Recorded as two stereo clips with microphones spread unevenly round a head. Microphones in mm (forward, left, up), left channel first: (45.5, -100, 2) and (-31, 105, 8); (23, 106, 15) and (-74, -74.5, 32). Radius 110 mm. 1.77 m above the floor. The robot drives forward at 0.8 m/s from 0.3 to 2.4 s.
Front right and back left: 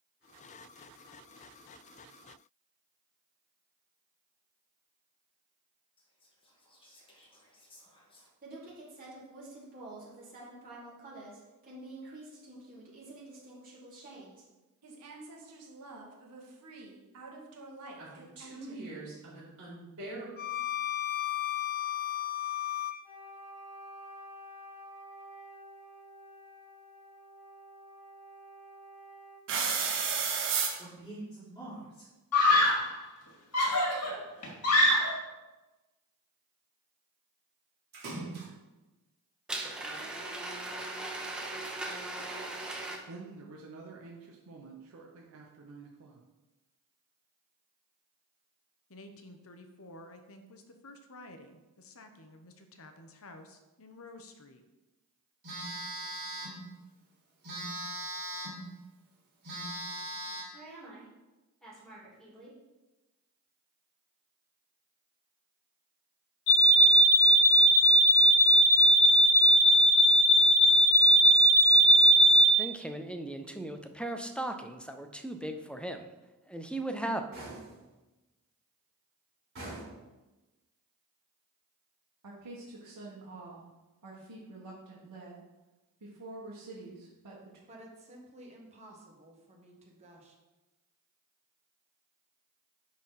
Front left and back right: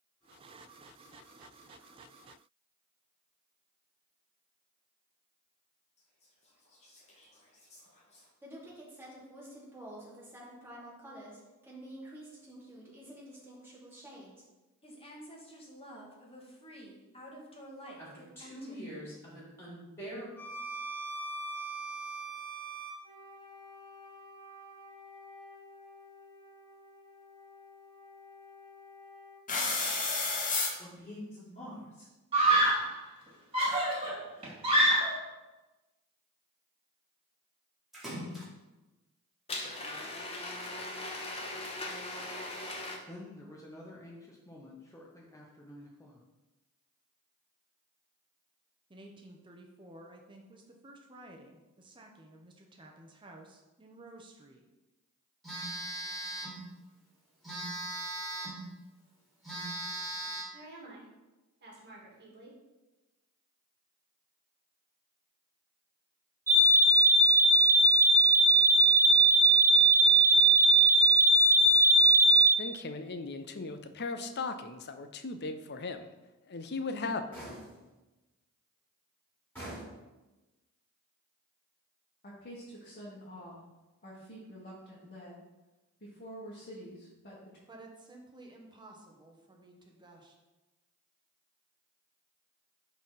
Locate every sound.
6.0 s whispering: straight ahead, 2.0 m
8.4 s a woman speaking: 165° left, 3 m
14.8 s a woman speaking: 125° left, 1.8 m
18.0 s a woman speaking: 140° left, 3.5 m
20.4 s a violin: 20° right, 0.6 m
23.0 s a flute: 10° right, 3.5 m
29.5 s breathing: 110° left, 1.3 m
30.8 s a man speaking: straight ahead, 4 m
32.3 s a scream: 55° right, 2 m
37.9 s a splash: 155° left, 2.5 m
39.5 s a blender: 35° left, 0.8 m
43.1 s a man speaking: 140° left, 0.9 m
48.9 s a woman speaking: 55° right, 0.8 m
55.4 s a phone buzzing: 155° left, 3 m
60.5 s a woman speaking: 155° right, 2.5 m
66.5 s a fire alarm: 40° right, 2 m
72.6 s a man speaking: 15° left, 0.5 m
77.3 s knocking: 145° left, 4.5 m
82.2 s a woman speaking: 110° left, 1.7 m
87.7 s a woman speaking: 175° left, 1.5 m